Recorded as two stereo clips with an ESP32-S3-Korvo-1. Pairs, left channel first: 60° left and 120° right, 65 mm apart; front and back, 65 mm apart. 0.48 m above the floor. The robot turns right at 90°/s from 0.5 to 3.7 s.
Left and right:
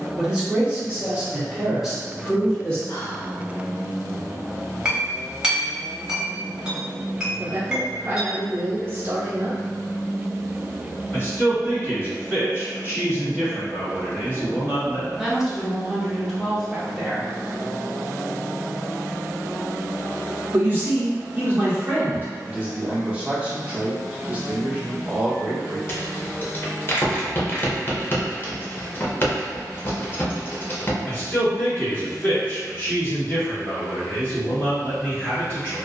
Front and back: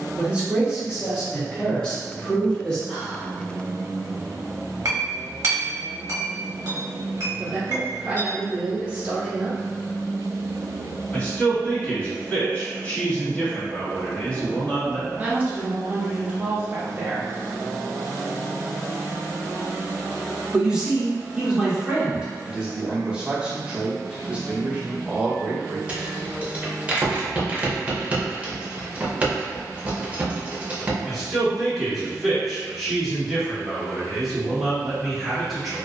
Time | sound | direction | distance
0.2 | a man speaking | 165° right | 0.9 m
2.9 | whispering | 60° left | 1.2 m
4.8 | a clink | 165° left | 1.0 m
7.4 | a woman speaking | 130° right | 0.8 m
11.1 | a man speaking | 45° left | 1.4 m
15.2 | a woman speaking | 160° left | 0.8 m
20.5 | a man speaking | 120° right | 0.8 m
22.4 | a man speaking | 150° right | 0.8 m
25.9 | a rattle | 115° left | 0.6 m
31.1 | a man speaking | 90° left | 1.5 m